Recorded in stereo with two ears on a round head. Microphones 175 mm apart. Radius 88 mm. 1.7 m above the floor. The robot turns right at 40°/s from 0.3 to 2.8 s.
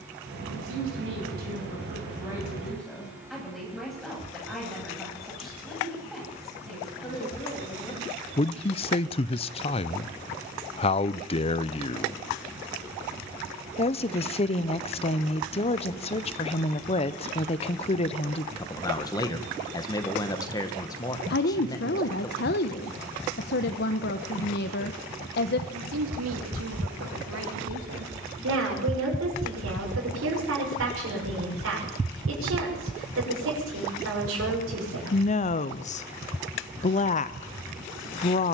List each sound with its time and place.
0.5 s a woman speaking: 85° right, 9.5 m; by 3.1 s 5° left, 9.5 m
3.3 s a woman speaking: centre (ahead or behind), 10 m
7.0 s a woman speaking: 20° left (ahead or behind), 4 m
8.4 s a man speaking: 30° left (ahead or behind), 0.5 m
13.8 s a woman speaking: 30° left (ahead or behind), 0.9 m
18.6 s a man speaking: 20° left (ahead or behind), 1.9 m
21.3 s a woman speaking: 55° left (ahead or behind), 1.1 m
25.7 s a woman speaking: 85° right, 3.5 m
28.4 s a woman speaking: 85° right, 7 m
35.1 s a woman speaking: 40° left (ahead or behind), 0.6 m